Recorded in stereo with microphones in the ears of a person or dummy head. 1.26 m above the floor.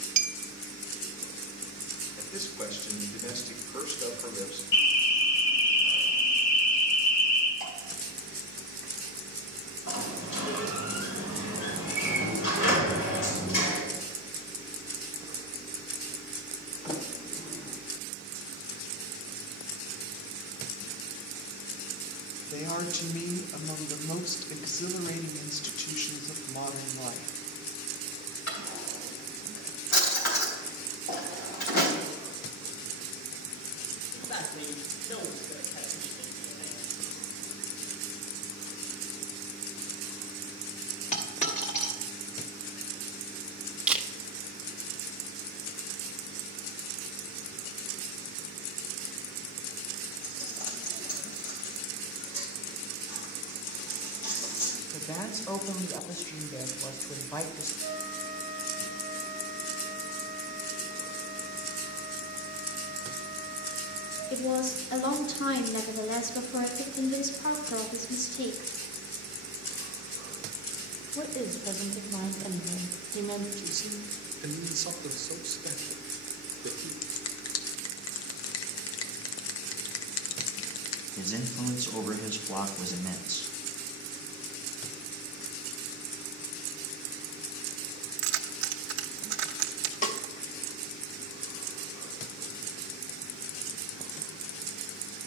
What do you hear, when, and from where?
0.2 s a clink: 45° right (ahead or behind), 0.7 m
2.2 s a man speaking: 75° left (ahead or behind), 3 m
4.7 s an alarm: 65° left (ahead or behind), 3.5 m
7.6 s dripping: 25° left (ahead or behind), 2.5 m
9.9 s a sliding door: 80° left, 4.5 m
16.8 s a sliding door: 30° left (ahead or behind), 2.5 m
22.5 s a woman speaking: 45° left (ahead or behind), 1.3 m
28.5 s a drawer: 75° left (ahead or behind), 3.5 m
34.1 s a man speaking: 30° left (ahead or behind), 3.5 m
41.1 s a dropped coin: 45° left (ahead or behind), 1.4 m
43.9 s a camera shutter: 5° right (ahead or behind), 0.8 m
50.2 s a dropped coin: 55° left (ahead or behind), 2.5 m
54.9 s a woman speaking: 15° left (ahead or behind), 1.1 m
57.8 s a flute: 45° left (ahead or behind), 1.8 m
64.3 s a woman speaking: 65° left (ahead or behind), 1.7 m
71.2 s a woman speaking: 45° left (ahead or behind), 3 m
73.6 s a man speaking: 60° right (ahead or behind), 1.0 m
77.0 s a finger snap: 70° left (ahead or behind), 0.6 m
81.2 s a man speaking: 10° left (ahead or behind), 1.3 m
88.0 s keys jangling: 75° right (ahead or behind), 0.9 m
90.0 s a snare drum: 45° left (ahead or behind), 1.0 m